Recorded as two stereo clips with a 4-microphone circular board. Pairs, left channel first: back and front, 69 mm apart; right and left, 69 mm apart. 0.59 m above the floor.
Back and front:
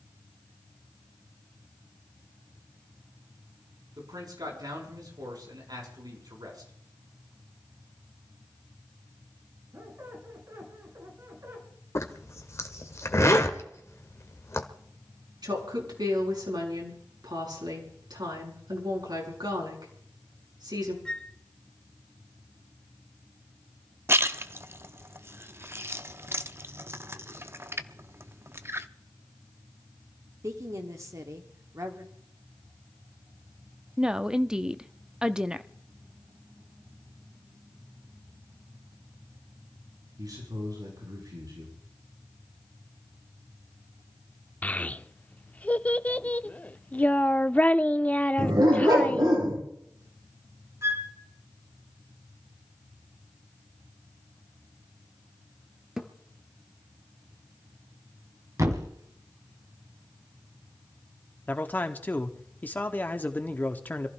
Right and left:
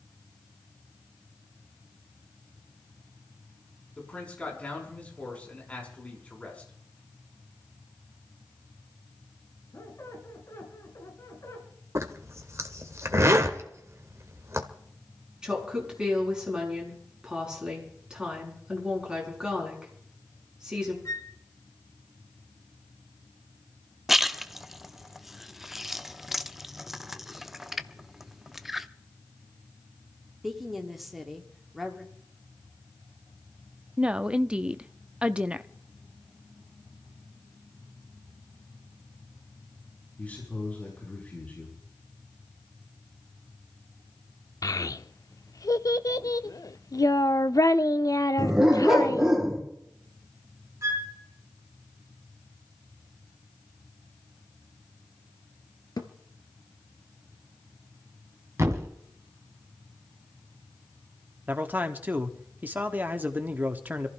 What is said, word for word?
The prince got down from his horse and asked leave to rest. Chop cooked veal with some onion, parsley, thyme and one clove of garlic. Season. Speaking in this city, Reverend... No, indeed. A dinner. You suppose I could refuse you? You're running out of time. Several times, too, he saw the eyes of the Negroes turned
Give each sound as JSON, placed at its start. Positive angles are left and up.
{"t": 4.0, "sound": "a man speaking", "azimuth_deg": -20, "distance_m": 6.5}
{"t": 9.7, "sound": "a squeak", "azimuth_deg": -50, "distance_m": 4.5}
{"t": 11.9, "sound": "a zipper", "azimuth_deg": 135, "distance_m": 1.5}
{"t": 15.4, "sound": "a woman speaking", "azimuth_deg": 10, "distance_m": 6.0}
{"t": 21.1, "sound": "a flute", "azimuth_deg": -105, "distance_m": 1.0}
{"t": 24.1, "sound": "a splash", "azimuth_deg": 10, "distance_m": 0.7}
{"t": 30.4, "sound": "a woman speaking", "azimuth_deg": 5, "distance_m": 1.6}
{"t": 34.0, "sound": "a woman speaking", "azimuth_deg": 55, "distance_m": 0.6}
{"t": 40.2, "sound": "a man speaking", "azimuth_deg": -20, "distance_m": 5.5}
{"t": 44.6, "sound": "a child speaking", "azimuth_deg": -110, "distance_m": 0.6}
{"t": 48.4, "sound": "a dog barking", "azimuth_deg": 5, "distance_m": 6.0}
{"t": 50.8, "sound": "a flute", "azimuth_deg": 45, "distance_m": 4.0}
{"t": 56.0, "sound": "a thud", "azimuth_deg": -80, "distance_m": 1.9}
{"t": 58.6, "sound": "a thud", "azimuth_deg": 40, "distance_m": 2.0}
{"t": 61.5, "sound": "a man speaking", "azimuth_deg": 130, "distance_m": 1.4}